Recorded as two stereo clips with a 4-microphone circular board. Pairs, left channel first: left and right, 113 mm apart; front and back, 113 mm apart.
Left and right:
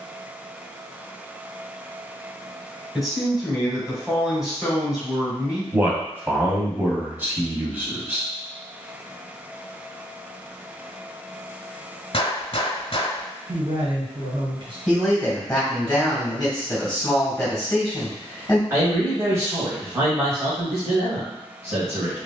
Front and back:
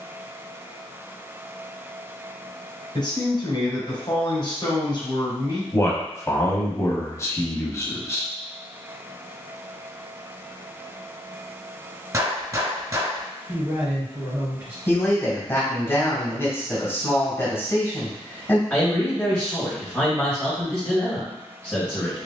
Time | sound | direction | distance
3.0 | a man speaking | 5° right | 1.9 m
5.7 | a man speaking | 35° right | 1.3 m
12.1 | a gunshot | 120° left | 0.9 m
13.5 | a man speaking | 115° right | 2.0 m
14.9 | a man speaking | 20° left | 1.7 m
18.7 | a man speaking | 60° right | 1.6 m